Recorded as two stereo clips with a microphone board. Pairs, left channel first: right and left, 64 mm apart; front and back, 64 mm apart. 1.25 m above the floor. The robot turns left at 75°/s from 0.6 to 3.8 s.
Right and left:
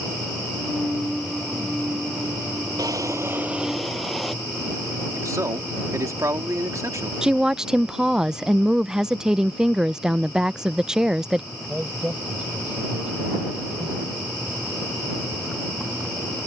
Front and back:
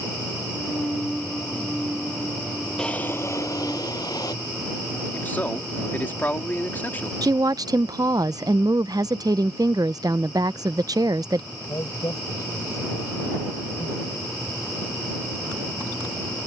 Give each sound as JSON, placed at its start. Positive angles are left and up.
{"t": 2.8, "sound": "a drawer", "azimuth_deg": 75}
{"t": 5.1, "sound": "a man speaking", "azimuth_deg": 60}
{"t": 7.2, "sound": "a woman speaking", "azimuth_deg": 170}
{"t": 11.5, "sound": "a man speaking", "azimuth_deg": 20}